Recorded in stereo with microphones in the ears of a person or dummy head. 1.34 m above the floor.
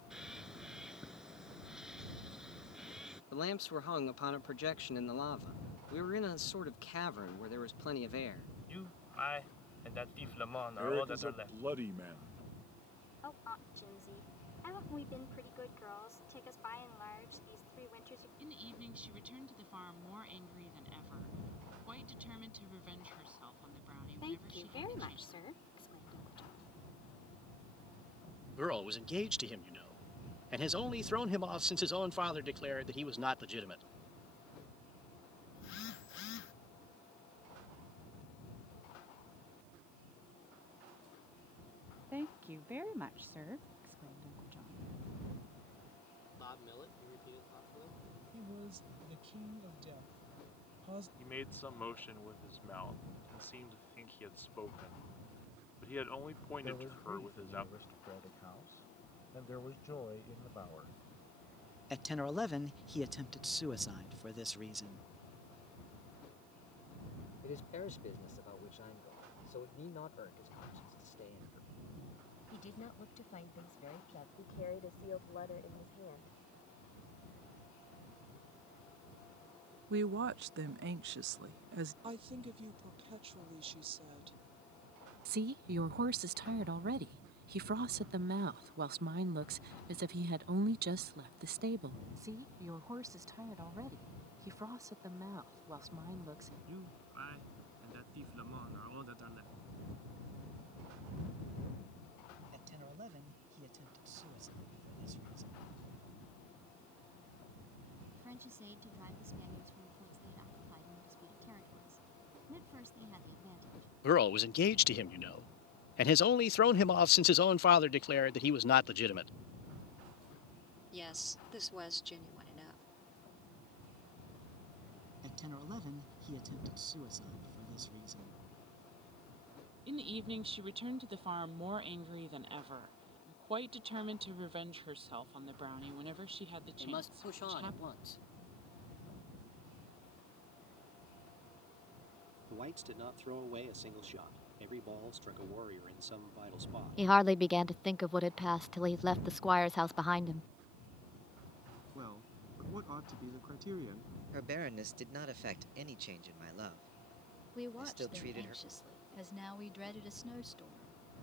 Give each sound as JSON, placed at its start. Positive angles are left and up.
{"t": 0.1, "sound": "a bird", "side_deg": 5}
{"t": 3.3, "sound": "a man speaking", "side_deg": 80}
{"t": 8.7, "sound": "a man speaking", "side_deg": 15}
{"t": 10.8, "sound": "a man speaking", "side_deg": -15}
{"t": 13.2, "sound": "a woman speaking", "side_deg": 20}
{"t": 18.4, "sound": "a woman speaking", "side_deg": -10}
{"t": 24.2, "sound": "a woman speaking", "side_deg": 35}
{"t": 28.6, "sound": "a man speaking", "side_deg": -5}
{"t": 35.5, "sound": "a phone buzzing", "side_deg": 80}
{"t": 42.1, "sound": "a woman speaking", "side_deg": -20}
{"t": 46.4, "sound": "a man speaking", "side_deg": 30}
{"t": 48.3, "sound": "a woman speaking", "side_deg": -35}
{"t": 51.2, "sound": "a man speaking", "side_deg": 15}
{"t": 56.6, "sound": "a man speaking", "side_deg": 25}
{"t": 61.9, "sound": "a man speaking", "side_deg": 5}
{"t": 67.4, "sound": "a man speaking", "side_deg": 50}
{"t": 72.5, "sound": "a woman speaking", "side_deg": 50}
{"t": 74.4, "sound": "a woman speaking", "side_deg": 55}
{"t": 79.9, "sound": "a woman speaking", "side_deg": -60}
{"t": 82.0, "sound": "a woman speaking", "side_deg": -35}
{"t": 85.2, "sound": "a woman speaking", "side_deg": -50}
{"t": 92.2, "sound": "a woman speaking", "side_deg": -25}
{"t": 96.7, "sound": "a man speaking", "side_deg": -75}
{"t": 102.5, "sound": "a man speaking", "side_deg": -45}
{"t": 108.1, "sound": "a woman speaking", "side_deg": -15}
{"t": 114.0, "sound": "a man speaking", "side_deg": 55}
{"t": 120.9, "sound": "a woman speaking", "side_deg": 0}
{"t": 125.2, "sound": "a man speaking", "side_deg": -30}
{"t": 129.9, "sound": "a woman speaking", "side_deg": -35}
{"t": 136.8, "sound": "a man speaking", "side_deg": 60}
{"t": 142.5, "sound": "a man speaking", "side_deg": -35}
{"t": 147.0, "sound": "a woman speaking", "side_deg": 0}
{"t": 151.9, "sound": "a man speaking", "side_deg": -30}
{"t": 154.3, "sound": "a man speaking", "side_deg": -55}
{"t": 157.6, "sound": "a woman speaking", "side_deg": 10}